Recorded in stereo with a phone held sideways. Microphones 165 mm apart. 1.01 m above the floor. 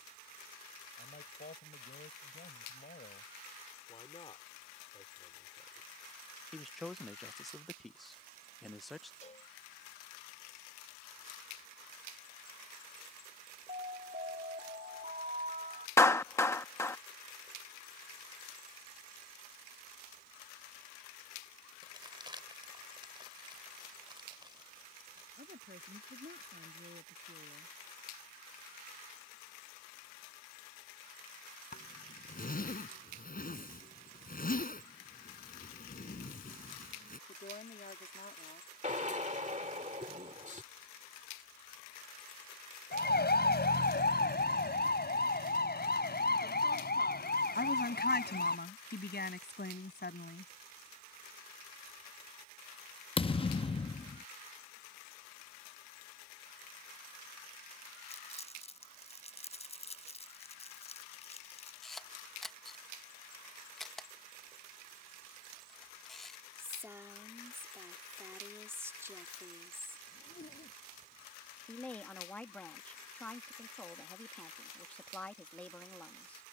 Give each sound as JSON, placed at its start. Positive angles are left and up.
{"t": 1.0, "sound": "a man speaking", "side_deg": 80}
{"t": 3.9, "sound": "a man speaking", "side_deg": 35}
{"t": 6.5, "sound": "a man speaking", "side_deg": 0}
{"t": 9.2, "sound": "a cowbell", "side_deg": 45}
{"t": 13.7, "sound": "an alarm", "side_deg": -65}
{"t": 16.0, "sound": "a clap", "side_deg": 15}
{"t": 21.8, "sound": "crumpling", "side_deg": -30}
{"t": 25.4, "sound": "a woman speaking", "side_deg": -70}
{"t": 31.7, "sound": "a zipper", "side_deg": 60}
{"t": 37.3, "sound": "a woman speaking", "side_deg": 60}
{"t": 38.8, "sound": "a drill", "side_deg": -50}
{"t": 42.9, "sound": "a siren", "side_deg": 80}
{"t": 47.5, "sound": "a woman speaking", "side_deg": 80}
{"t": 53.2, "sound": "a thud", "side_deg": 35}
{"t": 58.1, "sound": "crumpling", "side_deg": 40}
{"t": 61.8, "sound": "a camera shutter", "side_deg": 0}
{"t": 66.6, "sound": "a woman speaking", "side_deg": -15}
{"t": 70.1, "sound": "a zipper", "side_deg": 60}
{"t": 71.7, "sound": "a woman speaking", "side_deg": 10}